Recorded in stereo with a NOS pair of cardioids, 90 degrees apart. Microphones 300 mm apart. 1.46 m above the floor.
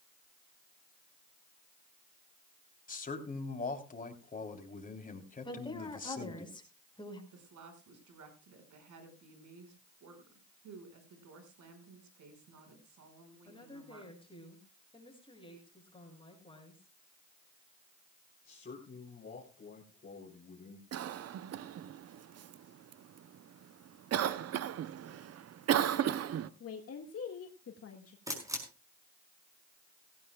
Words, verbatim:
Certain moth-like quality within him kept but him in the vicinity. Others who this last was directed at the head of the amazed porter, who, as the door slammed in his face, nodded solemnly. Another day or two, and Mister Yates was gone likewise. Certain moth-like quality within Wait and see, replied Jim.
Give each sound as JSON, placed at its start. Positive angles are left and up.
{"t": 2.9, "sound": "a man speaking", "azimuth_deg": 25, "distance_m": 3.5}
{"t": 5.5, "sound": "a woman speaking", "azimuth_deg": 15, "distance_m": 5.0}
{"t": 7.3, "sound": "a woman speaking", "azimuth_deg": -70, "distance_m": 5.5}
{"t": 13.4, "sound": "a woman speaking", "azimuth_deg": 15, "distance_m": 7.0}
{"t": 18.4, "sound": "a man speaking", "azimuth_deg": 30, "distance_m": 4.5}
{"t": 20.9, "sound": "a cough", "azimuth_deg": -50, "distance_m": 0.7}
{"t": 26.6, "sound": "a woman speaking", "azimuth_deg": 50, "distance_m": 2.0}
{"t": 28.3, "sound": "a camera shutter", "azimuth_deg": -10, "distance_m": 5.0}